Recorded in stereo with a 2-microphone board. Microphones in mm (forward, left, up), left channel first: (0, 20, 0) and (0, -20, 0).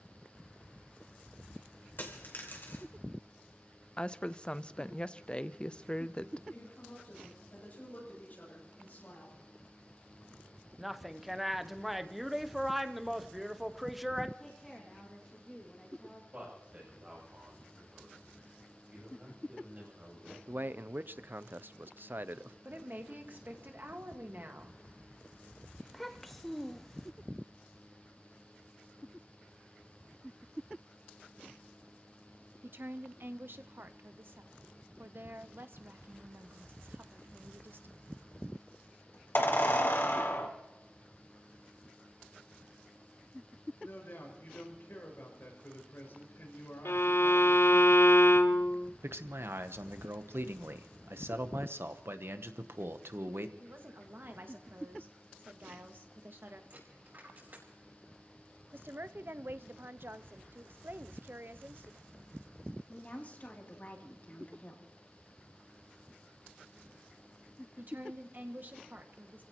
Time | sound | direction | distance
2.0 | a dropped coin | 55° left (ahead or behind) | 2.5 m
4.0 | a woman speaking | 25° left (ahead or behind) | 0.6 m
6.5 | a woman speaking | 40° left (ahead or behind) | 8 m
10.8 | a woman speaking | 5° right (ahead or behind) | 0.9 m
14.4 | a woman speaking | 10° left (ahead or behind) | 2.5 m
16.3 | a man speaking | 30° right (ahead or behind) | 9.5 m
20.5 | a man speaking | 55° right (ahead or behind) | 0.6 m
22.6 | a woman speaking | 55° right (ahead or behind) | 1.8 m
25.9 | a child speaking | 5° left (ahead or behind) | 1.1 m
32.6 | a woman speaking | 65° right (ahead or behind) | 0.8 m
37.0 | a squeak | 60° left (ahead or behind) | 2.0 m
43.8 | a man speaking | 65° left (ahead or behind) | 6 m
46.9 | a violin | 85° left | 0.7 m
49.0 | a man speaking | 80° right | 1.0 m
53.6 | a woman speaking | 60° right (ahead or behind) | 1.9 m
56.7 | a dropped coin | 50° right (ahead or behind) | 4.5 m
58.7 | a woman speaking | 60° right (ahead or behind) | 0.6 m
62.9 | a woman speaking | 45° left (ahead or behind) | 3 m
67.8 | a woman speaking | 50° right (ahead or behind) | 2.0 m